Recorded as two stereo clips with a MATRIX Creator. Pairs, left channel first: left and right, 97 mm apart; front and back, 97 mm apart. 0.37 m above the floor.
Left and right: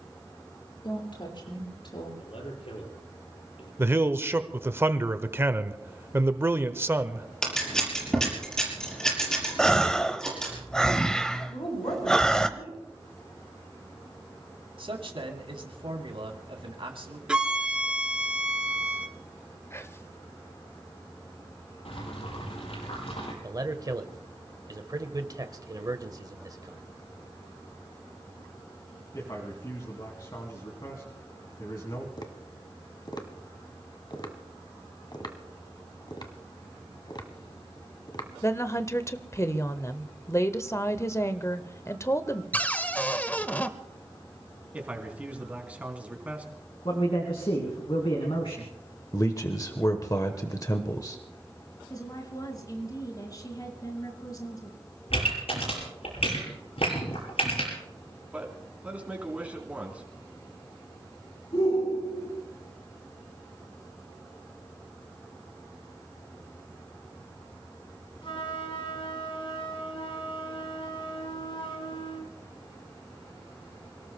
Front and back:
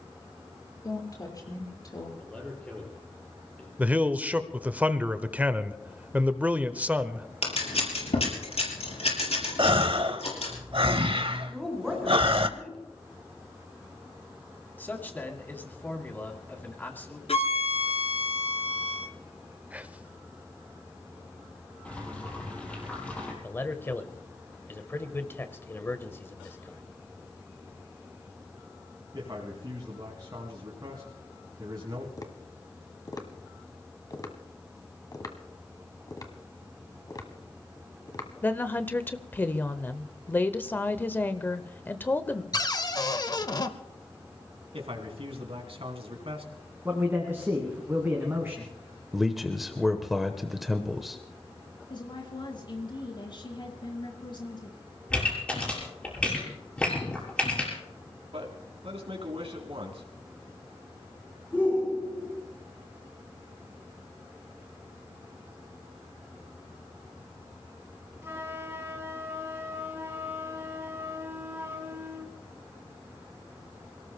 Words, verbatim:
Don't touch me, Till. Let her kill you. The hills shook with the thunder of the cannon and the brilliant sun. Such then is the formula of an absolute... The letter kill it is a pretty good text in emergencies of this kind. If I refuse the Black Scoundrel's request, there is no... Then the hunter took pity on them, laid aside his anger, and told them... If I refuse the Black Scoundrel's request... What we then perceive will be an emotion. Leeches were applied to the temples. His wife was, indeed, as she had been represented. But let us make a wish at once.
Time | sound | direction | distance
0.8 | a woman speaking | 50° left | 5.5 m
2.2 | a man speaking | 80° left | 7.5 m
3.8 | a man speaking | 125° right | 0.9 m
7.4 | scissors | 5° left | 5.5 m
9.6 | a gasp | 170° left | 0.9 m
11.5 | a woman speaking | 85° left | 5 m
14.8 | a man speaking | 70° right | 3.5 m
17.3 | a violin | 10° right | 1.1 m
19.7 | whispering | 120° left | 0.9 m
21.9 | boiling | 75° left | 5.5 m
23.4 | a man speaking | 60° right | 1.4 m
29.1 | a man speaking | 135° left | 3 m
32.2 | tapping | 50° left | 1.6 m
38.4 | a woman speaking | 55° left | 1.0 m
42.5 | a cupboard door | 25° left | 0.9 m
44.7 | a man speaking | 165° right | 3 m
46.9 | a man speaking | 110° left | 3 m
49.1 | a man speaking | 90° left | 1.2 m
51.9 | a woman speaking | 40° left | 4 m
55.1 | a pop | 80° left | 6.5 m
58.3 | a man speaking | 165° right | 4 m
61.5 | a shout | 75° left | 5 m
68.2 | a flute | 115° left | 2.5 m